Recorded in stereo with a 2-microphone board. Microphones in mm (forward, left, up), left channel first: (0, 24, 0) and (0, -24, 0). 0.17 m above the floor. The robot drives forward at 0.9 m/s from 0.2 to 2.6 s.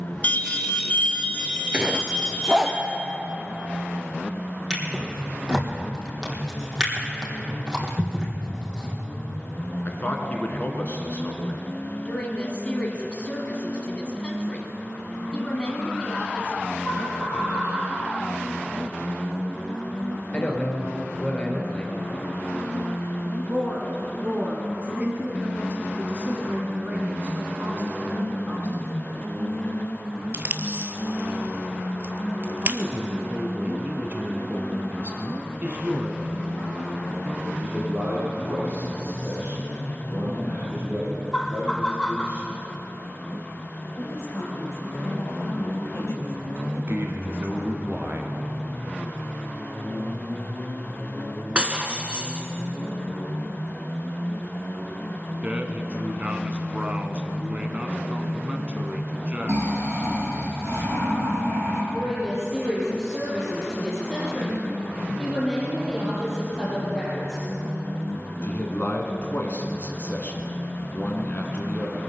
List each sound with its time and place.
0.2 s an alarm: 35° left (ahead or behind), 0.9 m; by 2.7 s 10° left (ahead or behind), 2.5 m
1.7 s a zipper: 25° right (ahead or behind), 0.8 m; by 2.8 s 15° right (ahead or behind), 1.5 m
4.7 s a drawer: 20° right (ahead or behind), 3.5 m
9.8 s a man speaking: 40° left (ahead or behind), 2 m
12.1 s a woman speaking: 25° left (ahead or behind), 1.5 m
16.9 s laughter: 10° right (ahead or behind), 6 m
20.3 s a man speaking: 20° left (ahead or behind), 3 m
23.4 s a woman speaking: 35° right (ahead or behind), 1.4 m
30.3 s tape being pulled: 45° right (ahead or behind), 0.9 m
32.6 s a man speaking: 40° right (ahead or behind), 1.3 m
37.6 s a man speaking: 35° right (ahead or behind), 6 m
41.3 s laughter: 10° left (ahead or behind), 1.4 m
44.0 s a woman speaking: 65° left (ahead or behind), 3 m
46.8 s a man speaking: 55° right (ahead or behind), 2.5 m
51.5 s breaking glass: 25° right (ahead or behind), 1.4 m
55.4 s a man speaking: 30° right (ahead or behind), 1.2 m
59.5 s snoring: 75° right (ahead or behind), 5.5 m
61.9 s a woman speaking: centre (ahead or behind), 4 m
68.4 s a man speaking: 40° left (ahead or behind), 2 m